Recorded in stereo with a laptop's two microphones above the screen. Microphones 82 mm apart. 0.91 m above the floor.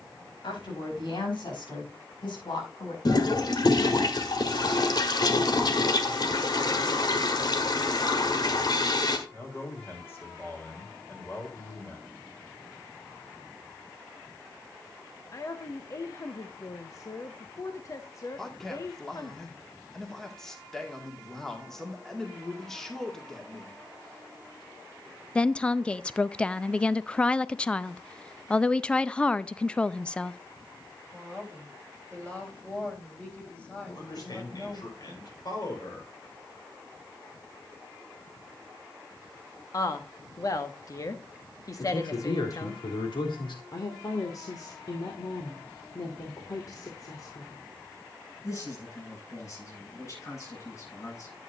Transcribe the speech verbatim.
Afterward, the ancestor, his flock corrected. Now go hence, said Balin, and well be you man. I offer you eight hundred gold, sir. Before the test, sir. I can't fly, and if I have to stay on the ground, some enemy will be sure to get me. Then Tom Gates broke down and began to cry like a child, although he tried hard to control himself. The love war and wicked desire. You understand nature and follow her. Ah, well, dear, he said in a soothing tone. For the rejoicings. I have followed since in that moment and have been quite successful. This is the kind of criticism which constitutes for us.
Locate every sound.
0.4 s a woman speaking: 70° left (ahead or behind), 5 m; by 3.0 s 65° left (ahead or behind), 7.5 m
3.0 s a toilet flushing: 55° left (ahead or behind), 1.5 m
9.3 s a man speaking: 25° left (ahead or behind), 4 m
15.3 s a woman speaking: 40° left (ahead or behind), 1.0 m
18.4 s a man speaking: 5° left (ahead or behind), 2 m
25.4 s a woman speaking: 15° left (ahead or behind), 0.5 m
31.1 s a woman speaking: 15° left (ahead or behind), 5 m
33.9 s a man speaking: 55° left (ahead or behind), 5 m
39.7 s a woman speaking: 45° left (ahead or behind), 1.1 m
41.8 s a man speaking: 75° left (ahead or behind), 3 m
43.7 s a woman speaking: 45° left (ahead or behind), 2.5 m
48.4 s a man speaking: 35° left (ahead or behind), 8.5 m